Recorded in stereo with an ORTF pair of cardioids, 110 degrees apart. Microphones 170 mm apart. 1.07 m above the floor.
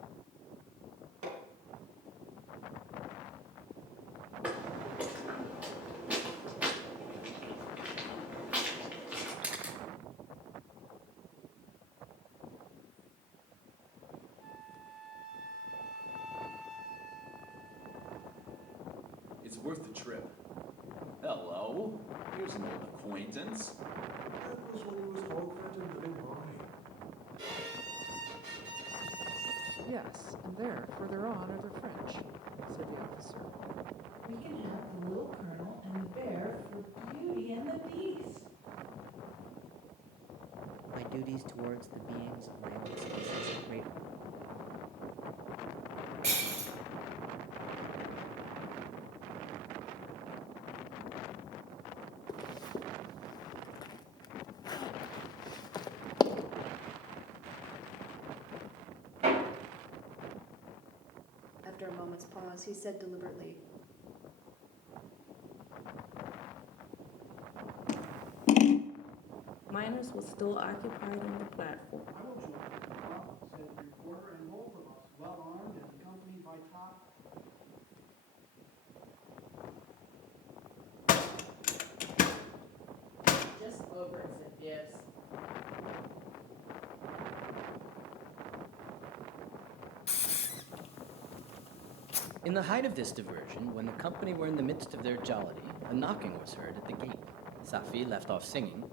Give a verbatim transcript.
It's worth the trip. Hello, here's an old acquaintance. That was when he was Hogfett and living high. Yes, and there, further on, are the French, said the officer. We can have the Little Colonel and the bear for Beauty and the Beast. My duties towards the beings of my own species are great. After a moment's pause, he said deliberately, Miners was still occupied on the platform. I will join you, said the reporter, and both of us, well armed and accompanied by top. Just over it, said Bibbs. In the height of this diversion, when the company were in the midst of their jollity, a knocking was heard at the gate. Safi left off singing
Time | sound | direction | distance
1.2 | hammering | 45° right | 4.5 m
4.4 | footsteps | 10° right | 5.5 m
9.4 | a camera shutter | 10° right | 1.4 m
14.4 | a flute | straight ahead | 2 m
19.4 | a man speaking | 10° right | 2 m
24.4 | a man speaking | 40° right | 4 m
27.4 | a violin | 30° right | 6 m
29.9 | a woman speaking | 25° right | 0.7 m
34.3 | a woman speaking | 50° right | 4.5 m
40.9 | a man speaking | 65° right | 0.5 m
42.9 | sawing | 45° right | 3.5 m
46.2 | breaking glass | 45° right | 4 m
52.3 | a zipper | 25° left | 0.6 m
59.2 | hammering | 40° right | 5 m
61.6 | a woman speaking | 15° right | 2 m
67.9 | scissors | 45° left | 0.5 m
69.7 | a woman speaking | 50° left | 1.1 m
72.1 | a man speaking | 20° right | 6.5 m
81.1 | a door slam | 50° left | 0.9 m
83.6 | a woman speaking | 35° right | 3.5 m
90.1 | a hiss | 35° left | 1.0 m
92.5 | a man speaking | 70° right | 0.7 m